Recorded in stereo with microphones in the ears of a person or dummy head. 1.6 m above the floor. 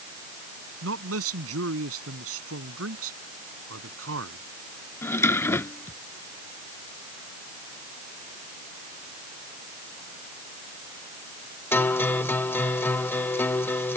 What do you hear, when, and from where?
0.8 s a man speaking: 85° right; by 4.4 s 75° right (ahead or behind)
5.0 s a drawer: 15° left (ahead or behind)
11.7 s a guitar: 10° left (ahead or behind)